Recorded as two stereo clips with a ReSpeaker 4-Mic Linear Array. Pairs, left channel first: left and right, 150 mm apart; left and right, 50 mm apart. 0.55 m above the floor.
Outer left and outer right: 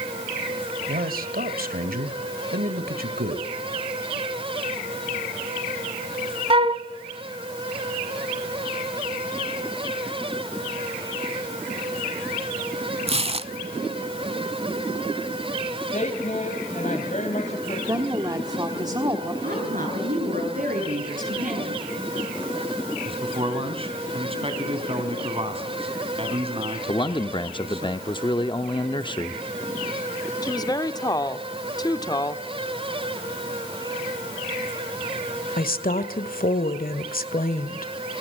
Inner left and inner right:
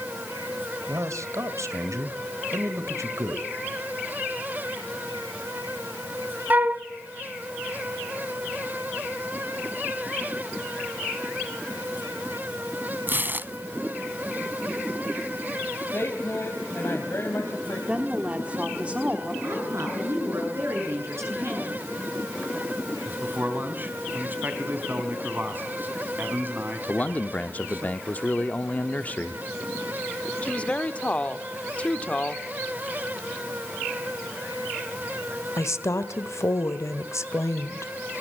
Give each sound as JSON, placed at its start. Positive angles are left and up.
{"t": 0.9, "sound": "a man speaking", "side_deg": -70, "distance_m": 2.0}
{"t": 6.5, "sound": "a flute", "side_deg": -35, "distance_m": 0.8}
{"t": 13.1, "sound": "tearing paper", "side_deg": -40, "distance_m": 0.7}
{"t": 15.9, "sound": "a woman speaking", "side_deg": 55, "distance_m": 3.0}
{"t": 17.9, "sound": "a woman speaking", "side_deg": -25, "distance_m": 1.5}
{"t": 19.4, "sound": "a woman speaking", "side_deg": -60, "distance_m": 9.5}
{"t": 23.1, "sound": "a man speaking", "side_deg": -40, "distance_m": 4.0}
{"t": 26.9, "sound": "a man speaking", "side_deg": 30, "distance_m": 0.9}
{"t": 30.4, "sound": "a woman speaking", "side_deg": 25, "distance_m": 1.1}
{"t": 35.6, "sound": "a woman speaking", "side_deg": 70, "distance_m": 1.7}